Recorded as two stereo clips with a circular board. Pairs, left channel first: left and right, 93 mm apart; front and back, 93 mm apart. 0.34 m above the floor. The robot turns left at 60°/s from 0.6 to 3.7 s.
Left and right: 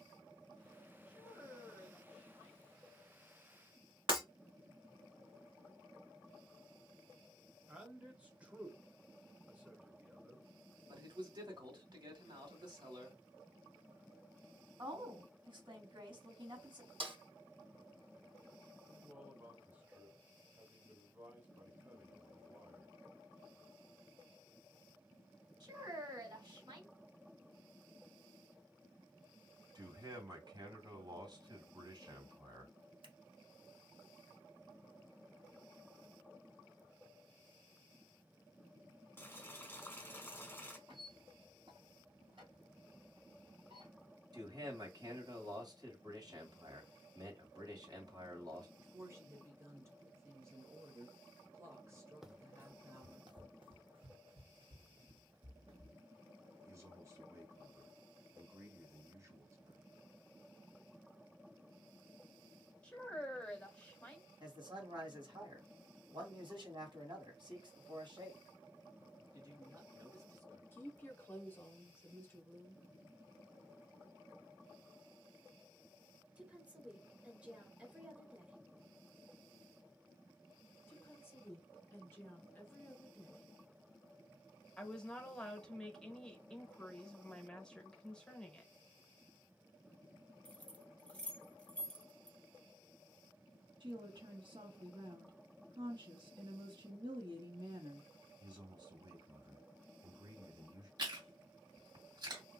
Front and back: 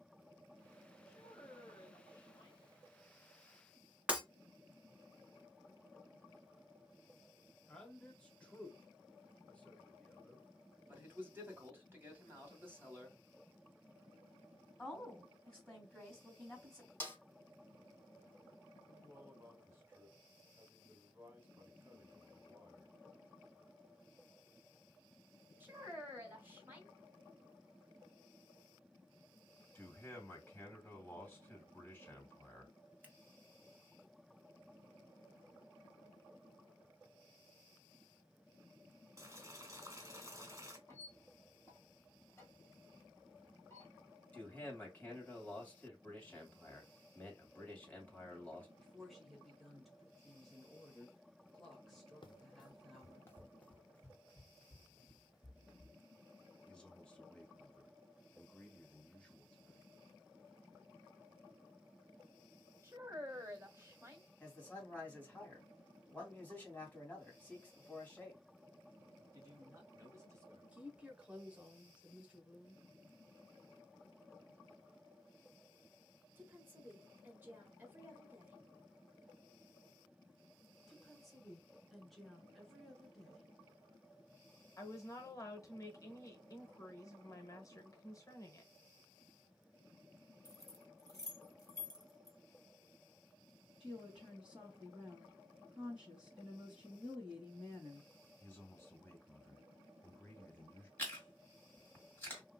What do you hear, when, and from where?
1.1 s a woman speaking: 60° left, 1.5 m; by 2.6 s 35° right, 1.5 m
4.1 s breaking glass: 105° right, 1.8 m
7.7 s a man speaking: 50° right, 0.9 m
10.9 s a man speaking: 115° right, 1.8 m
14.8 s a woman speaking: 80° right, 2.5 m
17.0 s a snare drum: 70° right, 2.0 m
18.9 s a man speaking: 145° right, 1.6 m
25.6 s a woman speaking: 115° right, 1.8 m
29.8 s a man speaking: 70° right, 2.5 m
33.0 s scissors: 110° right, 1.8 m
39.2 s boiling: 145° left, 1.4 m
40.9 s a squeak: 60° right, 1.9 m
44.3 s a man speaking: 70° right, 2 m
48.8 s a woman speaking: 90° right, 0.9 m
52.2 s running footsteps: 5° right, 0.6 m; by 56.0 s 100° right, 1.9 m
56.6 s a man speaking: 75° right, 1.3 m
62.8 s a woman speaking: 160° left, 1.4 m
64.4 s a man speaking: 70° right, 2.0 m
69.3 s a man speaking: 125° right, 1.9 m
70.7 s a woman speaking: 120° left, 1.2 m
76.3 s a woman speaking: 150° right, 1.4 m
80.9 s a woman speaking: 85° left, 1.4 m
84.8 s a woman speaking: 15° left, 1.0 m
90.5 s keys jangling: 20° left, 1.1 m
93.8 s a woman speaking: 100° right, 1.7 m
98.4 s a man speaking: 75° right, 2.5 m
101.0 s chewing: 65° right, 2 m